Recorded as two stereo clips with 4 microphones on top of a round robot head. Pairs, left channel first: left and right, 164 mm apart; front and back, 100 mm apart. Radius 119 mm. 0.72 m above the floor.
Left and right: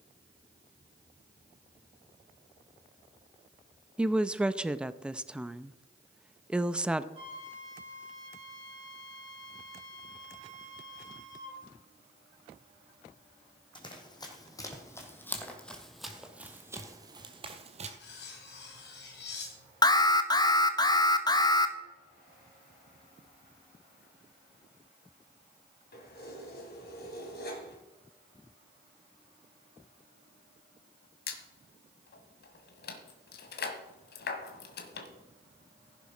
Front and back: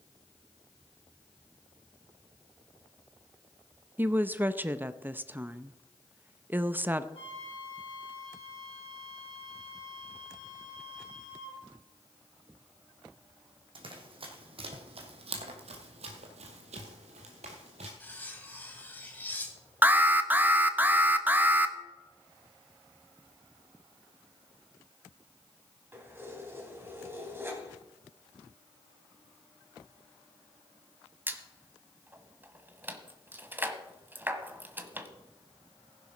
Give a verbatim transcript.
He was wretched at this time, ill-sat.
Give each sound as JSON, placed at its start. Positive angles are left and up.
{"t": 4.0, "sound": "a woman speaking", "azimuth_deg": -165, "distance_m": 0.7}
{"t": 7.2, "sound": "a flute", "azimuth_deg": -30, "distance_m": 3.5}
{"t": 13.8, "sound": "running footsteps", "azimuth_deg": 150, "distance_m": 3.0}
{"t": 18.0, "sound": "cutlery clinking", "azimuth_deg": 70, "distance_m": 3.0}
{"t": 19.8, "sound": "an alarm", "azimuth_deg": 125, "distance_m": 1.1}
{"t": 25.9, "sound": "keys jangling", "azimuth_deg": 110, "distance_m": 3.5}
{"t": 31.3, "sound": "a squeak", "azimuth_deg": 110, "distance_m": 1.4}